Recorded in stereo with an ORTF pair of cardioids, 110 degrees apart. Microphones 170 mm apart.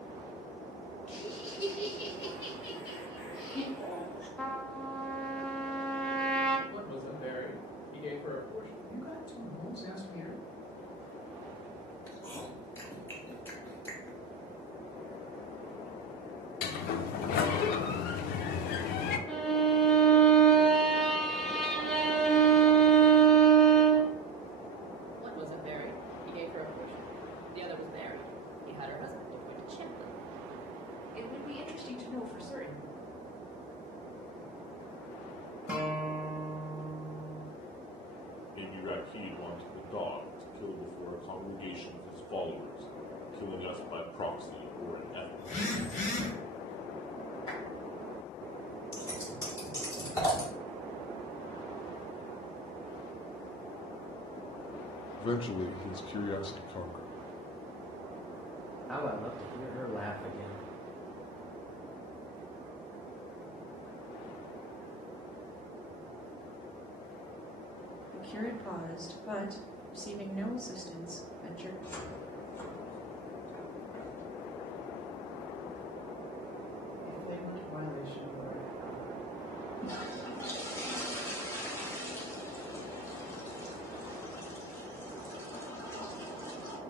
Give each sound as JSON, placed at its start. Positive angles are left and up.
{"t": 1.1, "sound": "laughter", "azimuth_deg": 45, "distance_m": 3.0}
{"t": 4.4, "sound": "a trumpet", "azimuth_deg": 5, "distance_m": 0.6}
{"t": 6.7, "sound": "a woman speaking", "azimuth_deg": 35, "distance_m": 1.5}
{"t": 8.8, "sound": "a man speaking", "azimuth_deg": 25, "distance_m": 2.5}
{"t": 12.1, "sound": "chewing", "azimuth_deg": 15, "distance_m": 1.3}
{"t": 16.6, "sound": "a sliding door", "azimuth_deg": 65, "distance_m": 0.5}
{"t": 19.3, "sound": "a violin", "azimuth_deg": 5, "distance_m": 0.8}
{"t": 25.2, "sound": "a woman speaking", "azimuth_deg": -35, "distance_m": 0.9}
{"t": 31.2, "sound": "a woman speaking", "azimuth_deg": -5, "distance_m": 1.3}
{"t": 35.7, "sound": "a guitar", "azimuth_deg": -5, "distance_m": 1.5}
{"t": 38.5, "sound": "a man speaking", "azimuth_deg": 30, "distance_m": 0.9}
{"t": 45.4, "sound": "a phone buzzing", "azimuth_deg": 50, "distance_m": 1.3}
{"t": 47.5, "sound": "a clap", "azimuth_deg": 30, "distance_m": 1.8}
{"t": 48.9, "sound": "scissors", "azimuth_deg": 20, "distance_m": 1.9}
{"t": 55.2, "sound": "a man speaking", "azimuth_deg": 30, "distance_m": 0.6}
{"t": 58.9, "sound": "a man speaking", "azimuth_deg": 0, "distance_m": 0.8}
{"t": 68.1, "sound": "a woman speaking", "azimuth_deg": 5, "distance_m": 1.1}
{"t": 71.8, "sound": "a cupboard door", "azimuth_deg": 10, "distance_m": 0.9}
{"t": 77.0, "sound": "a man speaking", "azimuth_deg": 35, "distance_m": 2.0}
{"t": 79.8, "sound": "a toilet flushing", "azimuth_deg": 15, "distance_m": 1.1}